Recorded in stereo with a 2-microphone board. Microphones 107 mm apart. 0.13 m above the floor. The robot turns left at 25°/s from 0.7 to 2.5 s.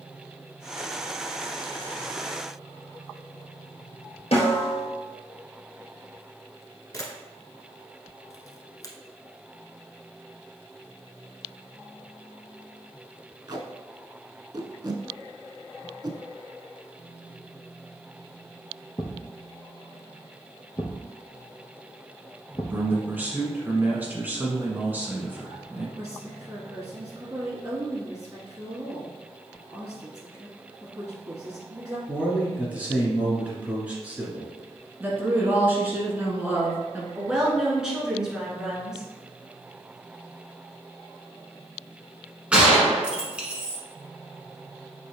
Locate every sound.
4.3 s a snare drum: 65° left (ahead or behind), 1.3 m
6.9 s a camera shutter: 35° left (ahead or behind), 0.8 m
13.5 s tape being pulled: 40° right (ahead or behind), 0.5 m
19.0 s a thud: 20° left (ahead or behind), 0.7 m
22.7 s a man speaking: 15° right (ahead or behind), 1.0 m
26.0 s a woman speaking: 30° right (ahead or behind), 1.3 m
32.1 s a man speaking: 10° right (ahead or behind), 1.8 m
35.0 s a woman speaking: 20° right (ahead or behind), 1.2 m
37.2 s a woman speaking: 5° right (ahead or behind), 1.6 m
42.5 s a gunshot: 10° right (ahead or behind), 1.2 m